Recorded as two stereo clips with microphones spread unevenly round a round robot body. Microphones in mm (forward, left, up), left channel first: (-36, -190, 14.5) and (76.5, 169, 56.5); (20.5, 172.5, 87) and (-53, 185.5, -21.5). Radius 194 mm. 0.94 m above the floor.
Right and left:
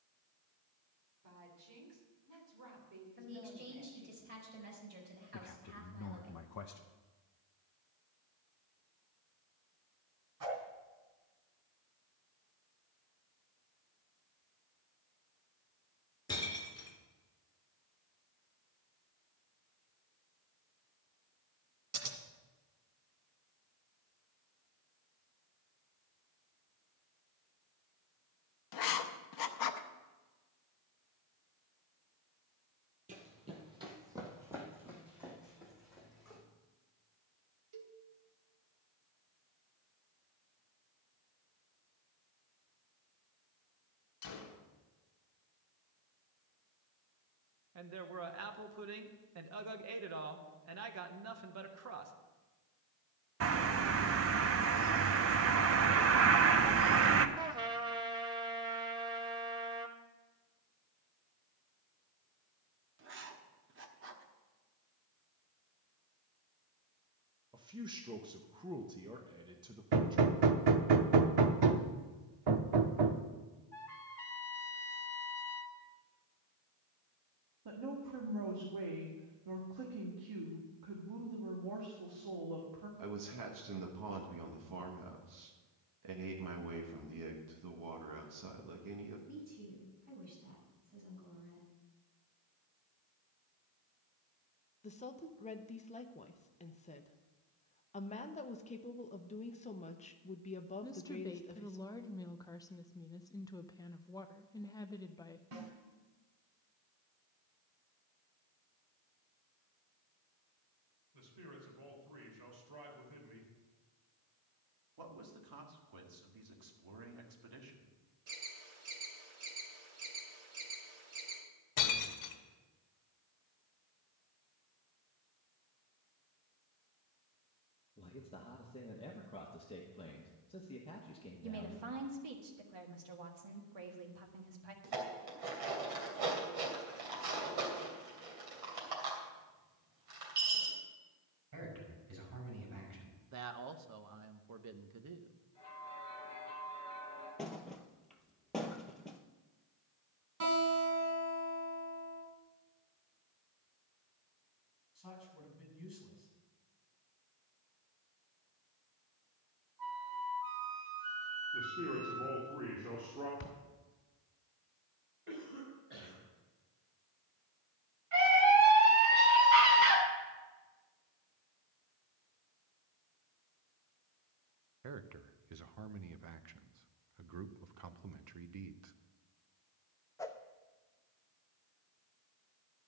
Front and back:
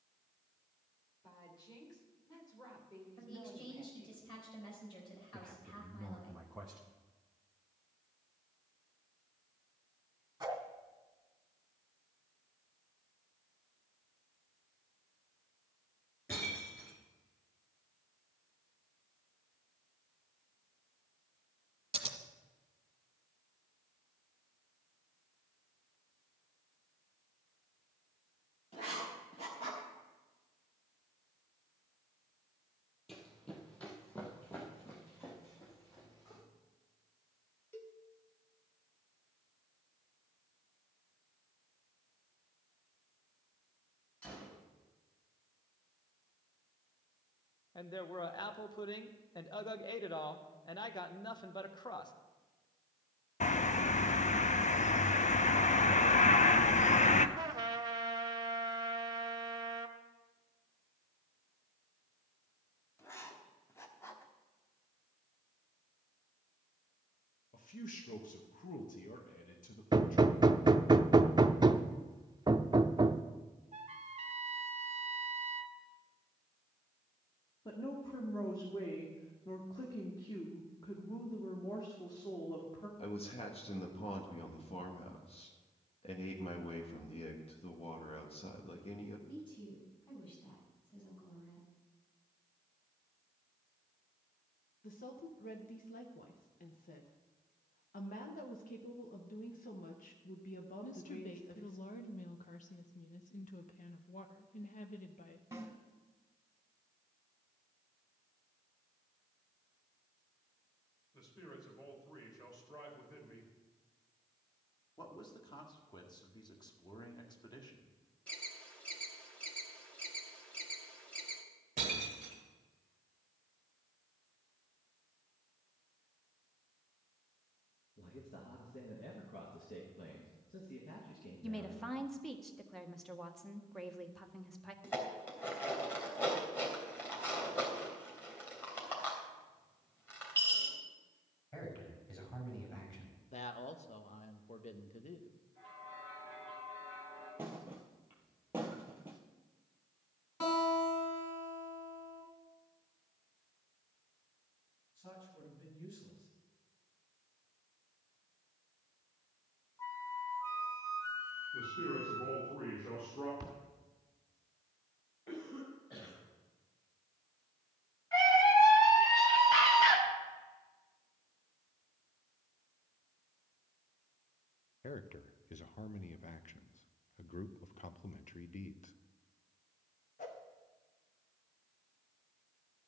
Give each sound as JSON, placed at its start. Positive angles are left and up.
{"t": 1.2, "sound": "a woman speaking", "azimuth_deg": 30, "distance_m": 3.0}
{"t": 3.2, "sound": "a woman speaking", "azimuth_deg": 10, "distance_m": 4.0}
{"t": 5.3, "sound": "a man speaking", "azimuth_deg": -145, "distance_m": 0.6}
{"t": 10.4, "sound": "a whoosh", "azimuth_deg": 115, "distance_m": 3.0}
{"t": 16.3, "sound": "breaking glass", "azimuth_deg": -25, "distance_m": 2.5}
{"t": 21.9, "sound": "scissors", "azimuth_deg": 115, "distance_m": 1.6}
{"t": 28.7, "sound": "writing", "azimuth_deg": -65, "distance_m": 0.8}
{"t": 33.1, "sound": "running footsteps", "azimuth_deg": 10, "distance_m": 1.8}
{"t": 37.7, "sound": "a cowbell", "azimuth_deg": 40, "distance_m": 1.8}
{"t": 44.2, "sound": "a gunshot", "azimuth_deg": -135, "distance_m": 1.3}
{"t": 47.8, "sound": "a man speaking", "azimuth_deg": 105, "distance_m": 1.1}
{"t": 53.4, "sound": "a bird", "azimuth_deg": 65, "distance_m": 0.7}
{"t": 57.4, "sound": "a trumpet", "azimuth_deg": 15, "distance_m": 0.5}
{"t": 63.0, "sound": "writing", "azimuth_deg": 15, "distance_m": 0.9}
{"t": 67.5, "sound": "a man speaking", "azimuth_deg": -10, "distance_m": 0.9}
{"t": 69.9, "sound": "hammering", "azimuth_deg": 85, "distance_m": 0.8}
{"t": 73.7, "sound": "a trumpet", "azimuth_deg": 165, "distance_m": 1.5}
{"t": 77.7, "sound": "a woman speaking", "azimuth_deg": 40, "distance_m": 1.9}
{"t": 83.0, "sound": "a man speaking", "azimuth_deg": 35, "distance_m": 1.5}
{"t": 89.3, "sound": "a woman speaking", "azimuth_deg": 5, "distance_m": 7.0}
{"t": 94.8, "sound": "a woman speaking", "azimuth_deg": -55, "distance_m": 0.9}
{"t": 100.8, "sound": "a woman speaking", "azimuth_deg": -65, "distance_m": 0.6}
{"t": 105.5, "sound": "a snare drum", "azimuth_deg": 115, "distance_m": 3.0}
{"t": 111.1, "sound": "a man speaking", "azimuth_deg": 35, "distance_m": 4.0}
{"t": 115.0, "sound": "a man speaking", "azimuth_deg": 35, "distance_m": 2.0}
{"t": 118.3, "sound": "an alarm", "azimuth_deg": 85, "distance_m": 2.5}
{"t": 121.8, "sound": "breaking glass", "azimuth_deg": -150, "distance_m": 1.1}
{"t": 128.0, "sound": "a man speaking", "azimuth_deg": -40, "distance_m": 1.3}
{"t": 131.4, "sound": "a woman speaking", "azimuth_deg": 100, "distance_m": 1.8}
{"t": 134.8, "sound": "dishes clattering", "azimuth_deg": 45, "distance_m": 3.0}
{"t": 141.5, "sound": "a man speaking", "azimuth_deg": 25, "distance_m": 6.0}
{"t": 143.3, "sound": "a man speaking", "azimuth_deg": 30, "distance_m": 1.0}
{"t": 145.6, "sound": "a bell", "azimuth_deg": -25, "distance_m": 4.5}
{"t": 147.4, "sound": "a thud", "azimuth_deg": -10, "distance_m": 1.2}
{"t": 150.4, "sound": "a guitar", "azimuth_deg": 15, "distance_m": 5.0}
{"t": 154.9, "sound": "a man speaking", "azimuth_deg": -15, "distance_m": 6.5}
{"t": 159.8, "sound": "a flute", "azimuth_deg": 100, "distance_m": 1.5}
{"t": 161.5, "sound": "a man speaking", "azimuth_deg": -5, "distance_m": 2.5}
{"t": 163.4, "sound": "a splash", "azimuth_deg": -165, "distance_m": 1.9}
{"t": 165.3, "sound": "a cough", "azimuth_deg": 10, "distance_m": 5.0}
{"t": 168.1, "sound": "a scream", "azimuth_deg": 25, "distance_m": 4.5}
{"t": 174.8, "sound": "a man speaking", "azimuth_deg": 55, "distance_m": 0.6}
{"t": 180.2, "sound": "a whoosh", "azimuth_deg": -30, "distance_m": 0.8}